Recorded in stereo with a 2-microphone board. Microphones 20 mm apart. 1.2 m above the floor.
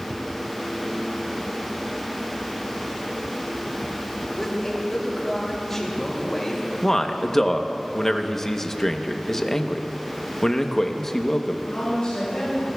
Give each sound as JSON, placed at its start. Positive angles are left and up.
{"t": 4.4, "sound": "a man speaking", "side_deg": 15, "distance_m": 3.0}
{"t": 6.8, "sound": "a man speaking", "side_deg": 15, "distance_m": 0.9}
{"t": 11.7, "sound": "a woman speaking", "side_deg": 40, "distance_m": 5.5}